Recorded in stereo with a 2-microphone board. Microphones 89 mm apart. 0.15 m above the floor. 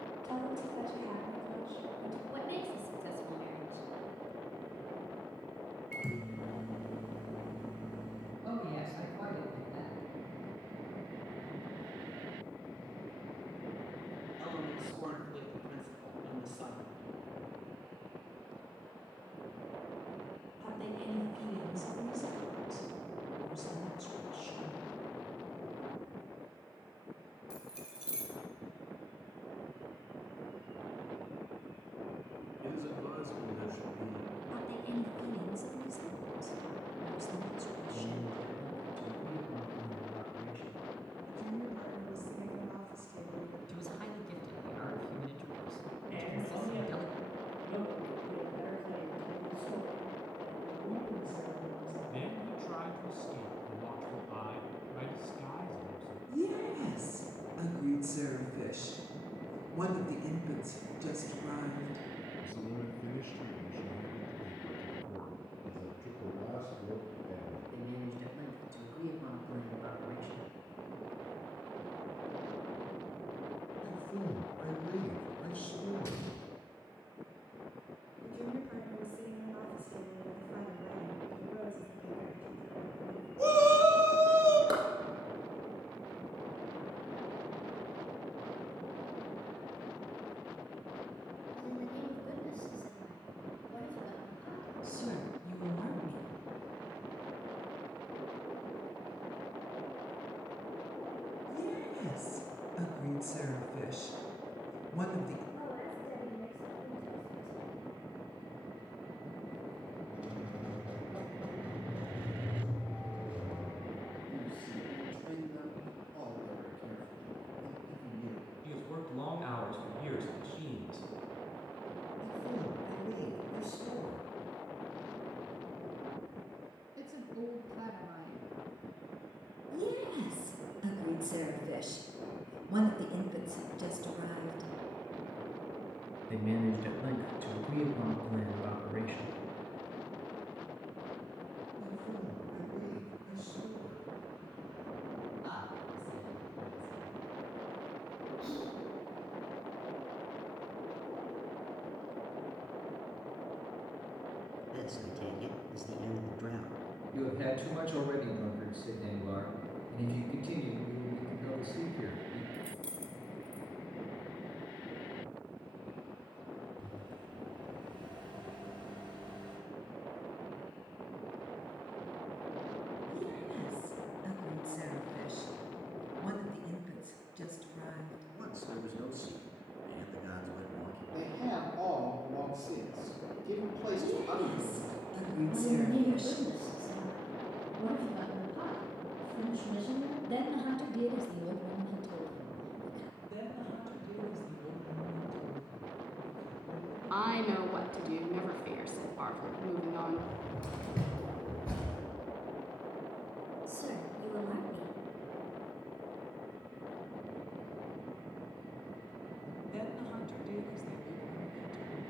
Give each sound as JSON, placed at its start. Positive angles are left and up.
{"t": 0.2, "sound": "a woman speaking", "side_deg": -50, "distance_m": 4.0}
{"t": 2.3, "sound": "a woman speaking", "side_deg": -25, "distance_m": 2.0}
{"t": 5.9, "sound": "a microwave", "side_deg": -10, "distance_m": 1.5}
{"t": 8.4, "sound": "a man speaking", "side_deg": -25, "distance_m": 4.0}
{"t": 14.4, "sound": "a woman speaking", "side_deg": -5, "distance_m": 3.0}
{"t": 20.6, "sound": "a woman speaking", "side_deg": 0, "distance_m": 4.0}
{"t": 27.5, "sound": "keys jangling", "side_deg": -5, "distance_m": 2.0}
{"t": 32.6, "sound": "a man speaking", "side_deg": -30, "distance_m": 1.6}
{"t": 34.5, "sound": "a woman speaking", "side_deg": 10, "distance_m": 1.3}
{"t": 37.9, "sound": "a man speaking", "side_deg": 20, "distance_m": 2.5}
{"t": 41.3, "sound": "a woman speaking", "side_deg": -30, "distance_m": 1.2}
{"t": 43.7, "sound": "a man speaking", "side_deg": 5, "distance_m": 1.2}
{"t": 46.1, "sound": "a man speaking", "side_deg": -15, "distance_m": 4.0}
{"t": 50.7, "sound": "a woman speaking", "side_deg": -60, "distance_m": 3.0}
{"t": 52.1, "sound": "a man speaking", "side_deg": 15, "distance_m": 1.4}
{"t": 56.3, "sound": "a woman speaking", "side_deg": -30, "distance_m": 1.3}
{"t": 62.4, "sound": "a man speaking", "side_deg": 25, "distance_m": 1.6}
{"t": 65.7, "sound": "a man speaking", "side_deg": 25, "distance_m": 4.0}
{"t": 67.7, "sound": "a man speaking", "side_deg": -30, "distance_m": 2.5}
{"t": 73.8, "sound": "a man speaking", "side_deg": 20, "distance_m": 1.4}
{"t": 76.0, "sound": "an explosion", "side_deg": 30, "distance_m": 1.3}
{"t": 78.2, "sound": "a woman speaking", "side_deg": -20, "distance_m": 1.4}
{"t": 83.4, "sound": "a shout", "side_deg": -30, "distance_m": 1.1}
{"t": 84.7, "sound": "a clap", "side_deg": -50, "distance_m": 1.8}
{"t": 91.5, "sound": "a woman speaking", "side_deg": 15, "distance_m": 2.5}
{"t": 94.8, "sound": "a woman speaking", "side_deg": 20, "distance_m": 2.0}
{"t": 101.5, "sound": "a woman speaking", "side_deg": 5, "distance_m": 1.4}
{"t": 105.5, "sound": "a woman speaking", "side_deg": 30, "distance_m": 2.5}
{"t": 110.1, "sound": "a squeak", "side_deg": -10, "distance_m": 1.4}
{"t": 114.3, "sound": "a man speaking", "side_deg": -20, "distance_m": 3.5}
{"t": 118.6, "sound": "a man speaking", "side_deg": 10, "distance_m": 1.3}
{"t": 122.2, "sound": "a man speaking", "side_deg": 25, "distance_m": 3.5}
{"t": 127.0, "sound": "a woman speaking", "side_deg": -40, "distance_m": 1.3}
{"t": 129.7, "sound": "a woman speaking", "side_deg": -50, "distance_m": 1.8}
{"t": 136.3, "sound": "a man speaking", "side_deg": -20, "distance_m": 2.0}
{"t": 141.8, "sound": "a man speaking", "side_deg": -55, "distance_m": 3.5}
{"t": 145.4, "sound": "a woman speaking", "side_deg": -50, "distance_m": 3.5}
{"t": 148.4, "sound": "whispering", "side_deg": -5, "distance_m": 2.5}
{"t": 154.7, "sound": "a man speaking", "side_deg": -10, "distance_m": 1.3}
{"t": 157.1, "sound": "a man speaking", "side_deg": -20, "distance_m": 2.0}
{"t": 162.5, "sound": "keys jangling", "side_deg": 15, "distance_m": 0.9}
{"t": 166.8, "sound": "a microwave", "side_deg": -65, "distance_m": 3.0}
{"t": 173.1, "sound": "a woman speaking", "side_deg": -10, "distance_m": 2.0}
{"t": 178.3, "sound": "a man speaking", "side_deg": -30, "distance_m": 1.5}
{"t": 181.1, "sound": "a man speaking", "side_deg": -50, "distance_m": 2.5}
{"t": 184.0, "sound": "a woman speaking", "side_deg": -70, "distance_m": 3.0}
{"t": 185.5, "sound": "a woman speaking", "side_deg": -60, "distance_m": 3.0}
{"t": 190.3, "sound": "a woman speaking", "side_deg": -55, "distance_m": 1.8}
{"t": 193.3, "sound": "a woman speaking", "side_deg": -40, "distance_m": 3.5}
{"t": 197.1, "sound": "a woman speaking", "side_deg": -20, "distance_m": 1.0}
{"t": 200.2, "sound": "a cupboard door", "side_deg": 15, "distance_m": 3.0}
{"t": 203.7, "sound": "a woman speaking", "side_deg": -25, "distance_m": 1.7}
{"t": 209.7, "sound": "a woman speaking", "side_deg": -10, "distance_m": 1.1}